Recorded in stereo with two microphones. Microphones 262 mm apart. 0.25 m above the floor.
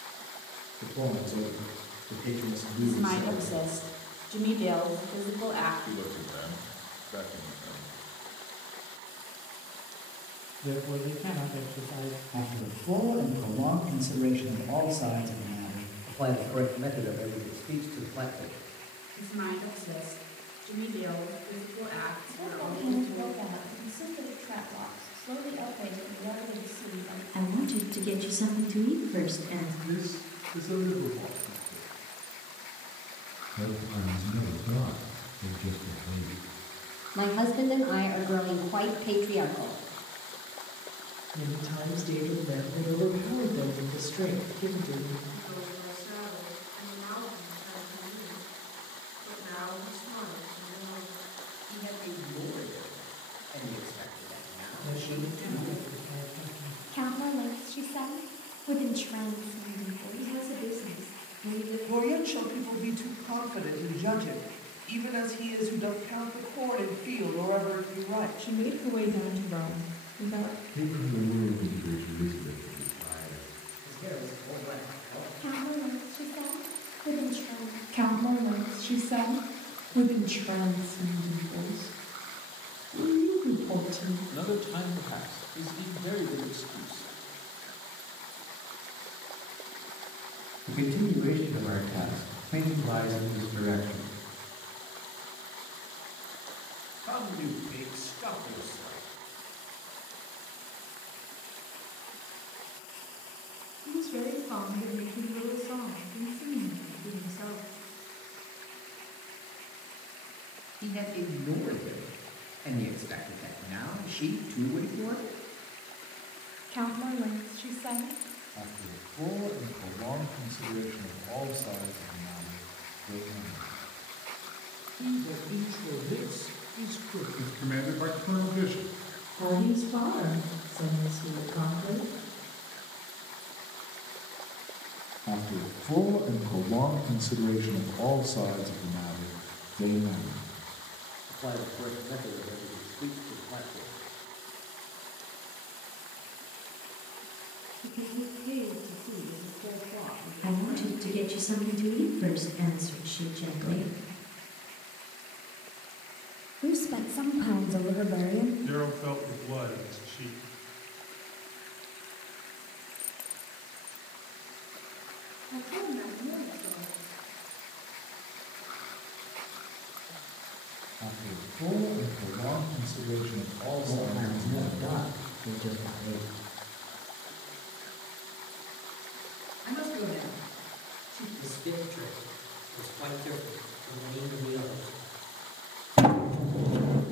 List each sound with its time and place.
0.8 s a man speaking: 20° right (ahead or behind), 2.5 m
2.8 s a woman speaking: 25° left (ahead or behind), 1.4 m
5.8 s a man speaking: 15° left (ahead or behind), 1.0 m
10.6 s a man speaking: 20° left (ahead or behind), 1.7 m
12.3 s a man speaking: 30° right (ahead or behind), 1.4 m
16.1 s a man speaking: 10° right (ahead or behind), 1.4 m
19.2 s a woman speaking: 55° right (ahead or behind), 2 m
22.3 s a woman speaking: 30° right (ahead or behind), 1.3 m
27.3 s a woman speaking: 35° right (ahead or behind), 1.8 m
29.8 s a man speaking: 35° right (ahead or behind), 1.8 m
33.6 s a man speaking: 15° left (ahead or behind), 1.7 m
37.1 s a woman speaking: 20° left (ahead or behind), 1.5 m
41.3 s a woman speaking: 30° left (ahead or behind), 3 m
45.3 s a woman speaking: 55° right (ahead or behind), 2.5 m
51.7 s a man speaking: 30° left (ahead or behind), 1.9 m
54.8 s a man speaking: 50° right (ahead or behind), 3 m
56.9 s a woman speaking: 25° left (ahead or behind), 1.3 m
60.2 s a woman speaking: 15° right (ahead or behind), 3 m
61.9 s a woman speaking: 30° right (ahead or behind), 1.1 m
68.4 s a woman speaking: 20° left (ahead or behind), 1.1 m
70.7 s a man speaking: 45° left (ahead or behind), 2.5 m
73.8 s a man speaking: 35° left (ahead or behind), 2 m
75.4 s a woman speaking: 30° left (ahead or behind), 1.5 m
77.9 s a woman speaking: 35° right (ahead or behind), 1.0 m
84.3 s a man speaking: 20° left (ahead or behind), 1.0 m
90.7 s a man speaking: 20° right (ahead or behind), 1.6 m
97.0 s a man speaking: 40° left (ahead or behind), 1.4 m
103.8 s a woman speaking: centre (ahead or behind), 2.5 m
110.8 s a man speaking: 5° right (ahead or behind), 1.6 m
116.7 s a woman speaking: 5° right (ahead or behind), 0.9 m
118.5 s a man speaking: 5° left (ahead or behind), 1.0 m
125.0 s a man speaking: 20° right (ahead or behind), 1.9 m
127.4 s a man speaking: 55° left (ahead or behind), 1.5 m
129.4 s a woman speaking: 15° left (ahead or behind), 3.5 m
135.3 s a man speaking: 20° left (ahead or behind), 1.1 m
141.3 s a man speaking: 20° left (ahead or behind), 1.3 m
147.8 s a woman speaking: 65° right (ahead or behind), 2.5 m
150.4 s a woman speaking: 35° left (ahead or behind), 2.5 m
156.6 s a woman speaking: 20° left (ahead or behind), 1.0 m
158.7 s a man speaking: centre (ahead or behind), 1.0 m
165.5 s a woman speaking: 65° right (ahead or behind), 2.5 m
171.0 s a man speaking: 25° right (ahead or behind), 1.6 m
173.9 s a man speaking: 15° right (ahead or behind), 1.9 m
179.6 s a woman speaking: 50° right (ahead or behind), 2.5 m
181.4 s a man speaking: 30° right (ahead or behind), 3 m
186.0 s a sliding door: 25° right (ahead or behind), 0.6 m